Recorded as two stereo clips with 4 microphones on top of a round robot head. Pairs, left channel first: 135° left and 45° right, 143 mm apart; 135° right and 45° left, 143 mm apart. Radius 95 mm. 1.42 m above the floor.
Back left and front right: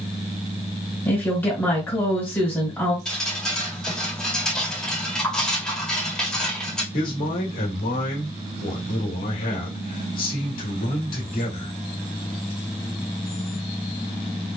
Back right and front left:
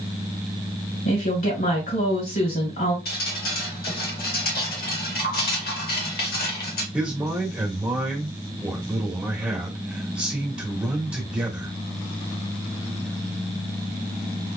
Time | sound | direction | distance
1.1 | a woman speaking | 145° right | 1.8 m
3.0 | dripping | 140° right | 1.6 m
6.9 | a man speaking | 125° left | 1.6 m